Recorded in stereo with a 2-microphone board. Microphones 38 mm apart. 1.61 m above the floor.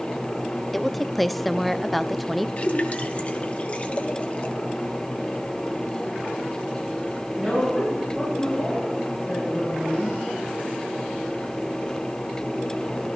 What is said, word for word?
It will take place somewhere about the twenty.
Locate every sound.
0.7 s a woman speaking: 5° left (ahead or behind), 0.5 m
2.6 s a splash: 35° left (ahead or behind), 1.2 m
7.4 s a woman speaking: 20° right (ahead or behind), 9.5 m